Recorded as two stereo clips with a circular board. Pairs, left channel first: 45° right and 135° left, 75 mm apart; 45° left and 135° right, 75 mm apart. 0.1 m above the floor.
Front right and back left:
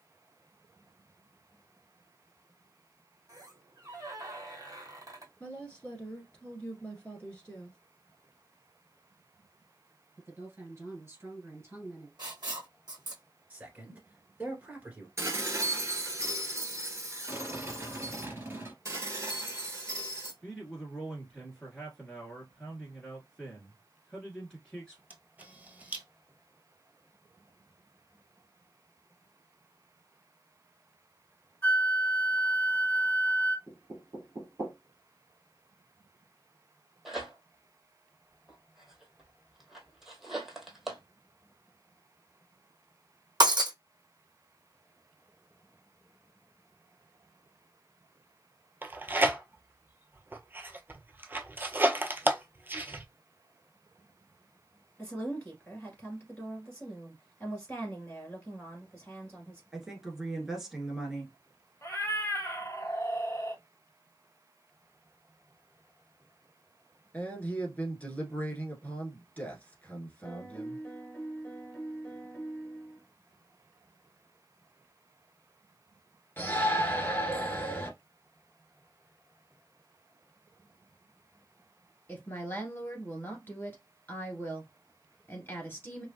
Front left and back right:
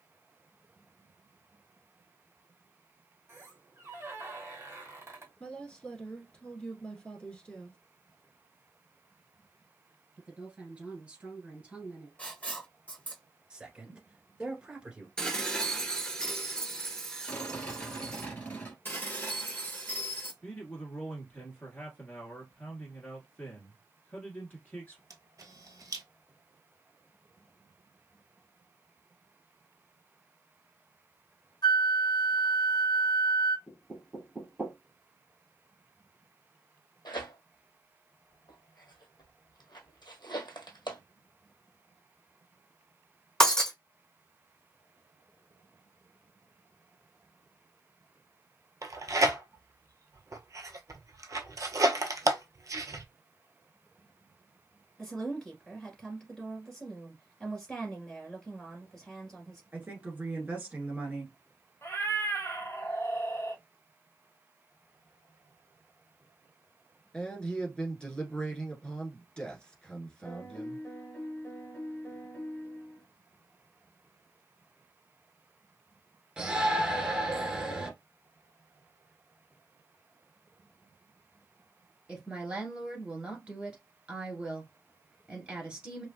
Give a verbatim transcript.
My last letter told you of my father's death. But the bill found John was stronger in tongue than it. Second, there are property. Beat it with a rolling pin for half an hour, pounding it out thin. Cut it into cakes. The saloon keeper had come to the door of the saloon and was standing there looking on with his hands on his... I think of reinvesting the money. And he had been deliberating upon death, confound him. If my landlord will not do it, I will. And add a steam...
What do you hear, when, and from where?
3.3 s a squeak: 170° left, 1.3 m
5.4 s a woman speaking: straight ahead, 1.1 m
10.2 s a woman speaking: 160° left, 2.0 m
12.2 s writing: 115° left, 1.1 m
13.5 s a man speaking: 165° left, 1.8 m
15.2 s dishes clattering: 120° left, 1.3 m
17.3 s a rattle: 105° left, 2 m
18.9 s dishes clattering: 105° left, 1.3 m
20.4 s a man speaking: 20° left, 1.2 m
25.1 s a camera shutter: 165° right, 1.0 m
31.6 s a flute: 20° left, 1.3 m
33.7 s knocking: 150° left, 1.7 m
37.0 s tearing paper: 50° left, 1.2 m
43.4 s breaking glass: 125° left, 1.0 m
48.8 s tearing paper: 165° right, 0.6 m
55.0 s a woman speaking: 15° right, 1.8 m
59.7 s a woman speaking: 150° right, 1.1 m
61.8 s a cat meowing: straight ahead, 0.9 m
67.1 s a man speaking: 15° right, 1.2 m
70.2 s a piano: straight ahead, 1.8 m
76.4 s a shout: 70° right, 1.3 m
82.1 s a woman speaking: 70° right, 1.5 m